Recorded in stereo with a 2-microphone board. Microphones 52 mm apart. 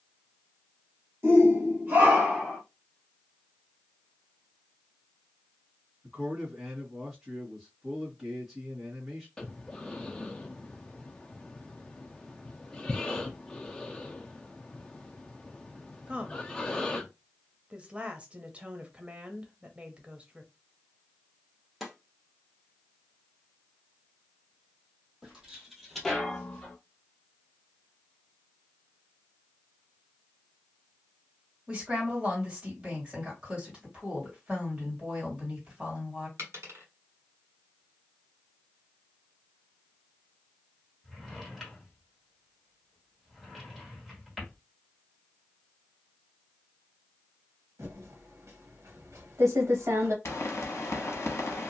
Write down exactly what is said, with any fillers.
The court of Anne of Austria was full of gaiety and animation. Come. This last in a tone of command that made the ghost rip. We scrambled along the steep banks and got closer to the pool that foamed and boiled beneath the falling water. This is the sound of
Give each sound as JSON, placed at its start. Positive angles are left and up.
{"t": 1.2, "sound": "a shout", "side_deg": -55, "distance_m": 1.7}
{"t": 6.0, "sound": "a man speaking", "side_deg": -5, "distance_m": 1.7}
{"t": 9.4, "sound": "breathing", "side_deg": 15, "distance_m": 0.6}
{"t": 16.1, "sound": "a woman speaking", "side_deg": -20, "distance_m": 0.6}
{"t": 21.8, "sound": "a snare drum", "side_deg": -5, "distance_m": 1.0}
{"t": 25.2, "sound": "footsteps", "side_deg": -15, "distance_m": 1.6}
{"t": 31.7, "sound": "a woman speaking", "side_deg": -25, "distance_m": 2.0}
{"t": 36.4, "sound": "a dropped coin", "side_deg": -70, "distance_m": 1.5}
{"t": 41.0, "sound": "a drawer", "side_deg": -5, "distance_m": 1.5}
{"t": 47.8, "sound": "typing on a keyboard", "side_deg": -85, "distance_m": 0.8}
{"t": 50.2, "sound": "a pop", "side_deg": 65, "distance_m": 0.9}